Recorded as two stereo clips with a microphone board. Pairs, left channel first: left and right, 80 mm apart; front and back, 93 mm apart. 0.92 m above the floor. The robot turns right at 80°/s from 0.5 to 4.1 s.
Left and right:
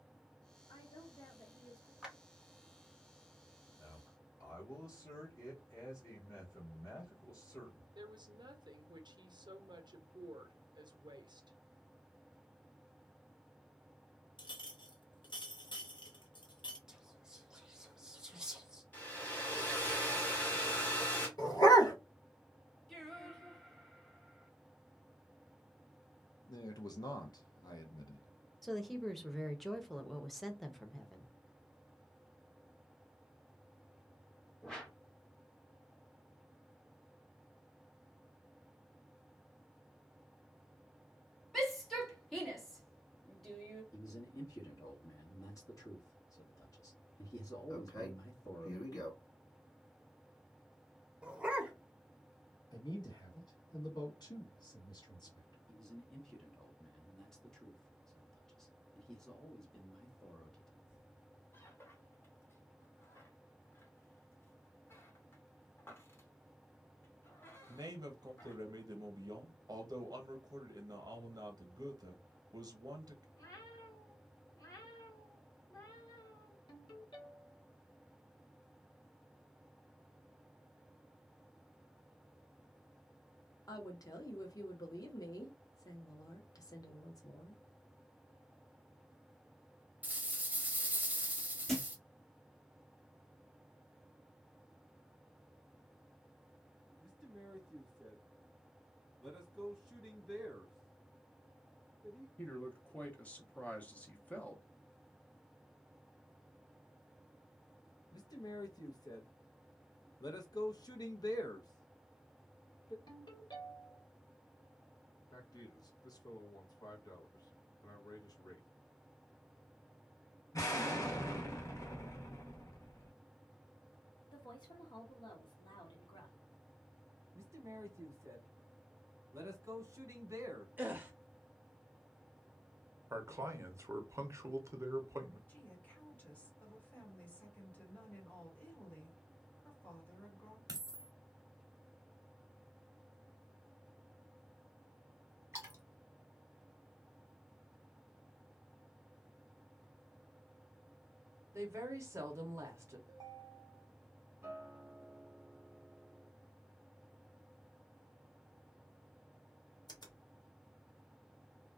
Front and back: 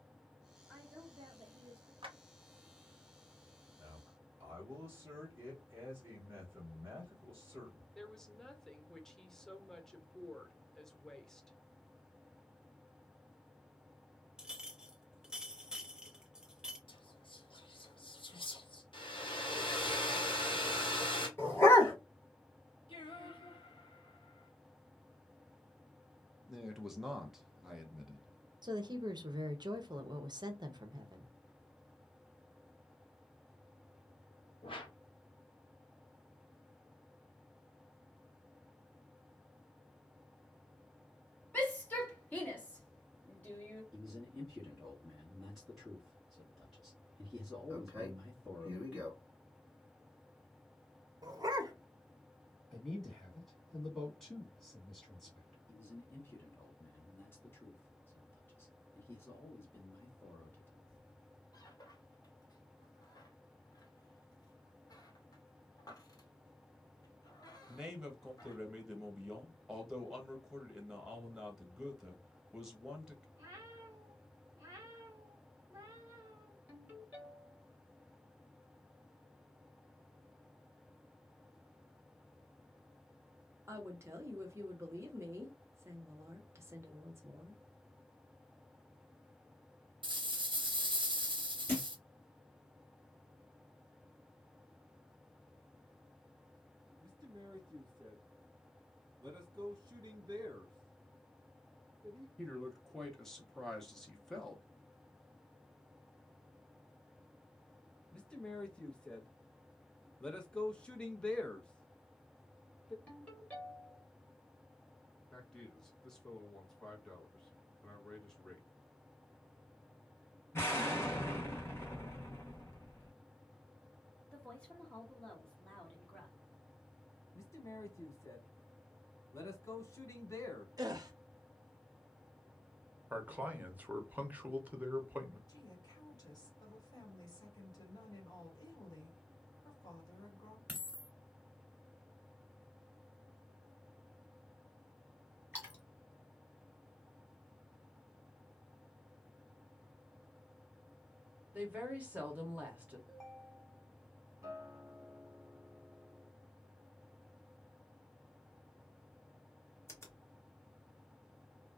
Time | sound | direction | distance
0.7 | a woman speaking | 90° left | 0.6 m
2.0 | a clap | 175° right | 0.7 m
3.8 | a man speaking | 95° left | 1.0 m
8.0 | a woman speaking | 85° right | 0.6 m
14.4 | a clink | 100° left | 0.6 m
16.9 | whispering | 5° right | 0.7 m
18.9 | a hair dryer | 20° left | 1.0 m
21.4 | a dog barking | 65° left | 1.1 m
22.9 | singing | 5° left | 0.7 m
26.5 | a man speaking | 95° left | 0.5 m
28.6 | a woman speaking | straight behind | 0.5 m
34.6 | a whoosh | 10° left | 0.8 m
41.5 | a shout | 5° left | 0.9 m
43.9 | a man speaking | 85° left | 1.2 m
47.7 | a man speaking | 110° left | 1.4 m
51.2 | a dog barking | 160° right | 0.5 m
52.7 | a man speaking | 85° left | 1.7 m
55.7 | a man speaking | 15° left | 0.9 m
60.9 | a squeak | 35° left | 0.8 m
67.7 | a man speaking | 95° right | 0.8 m
73.3 | a cat meowing | 130° left | 1.0 m
76.7 | a ringtone | 110° left | 1.2 m
83.7 | a woman speaking | 120° left | 0.8 m
90.0 | a rattle | 160° right | 0.6 m
91.7 | a thud | 10° left | 0.9 m
97.0 | a man speaking | 170° left | 1.0 m
102.4 | a man speaking | 70° left | 0.7 m
108.1 | a man speaking | 75° left | 0.7 m
113.1 | a ringtone | 75° left | 1.3 m
115.3 | a man speaking | 80° left | 0.7 m
120.5 | an explosion | 55° left | 0.8 m
124.3 | a woman speaking | 75° left | 1.1 m
127.3 | a man speaking | 45° right | 0.9 m
130.8 | a gasp | 150° right | 0.5 m
133.1 | a man speaking | 115° right | 0.6 m
135.5 | a woman speaking | 25° left | 1.2 m
140.7 | a dropped coin | 110° right | 0.7 m
145.5 | a splash | 120° right | 0.9 m
151.5 | a woman speaking | 115° right | 0.6 m
153.1 | a ringtone | 95° right | 0.5 m
154.4 | a guitar | 135° right | 0.6 m
159.9 | a finger snap | 60° left | 0.8 m